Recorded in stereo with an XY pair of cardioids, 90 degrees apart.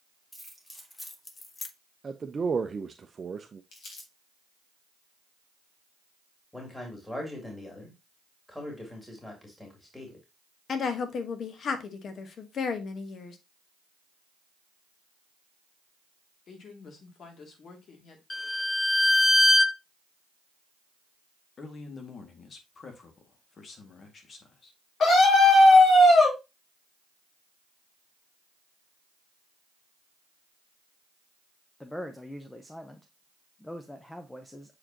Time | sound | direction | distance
0.3 | keys jangling | 15° left | 2.5 m
2.0 | a man speaking | 35° right | 0.7 m
3.7 | crumpling | 65° left | 3.5 m
6.5 | a man speaking | 10° left | 3 m
10.7 | a woman speaking | 60° left | 1.3 m
16.5 | a woman speaking | 60° left | 2.5 m
18.3 | a violin | 30° left | 0.8 m
21.6 | a man speaking | 50° left | 2.0 m
25.0 | a scream | 55° left | 3.5 m
31.8 | a man speaking | 15° left | 0.8 m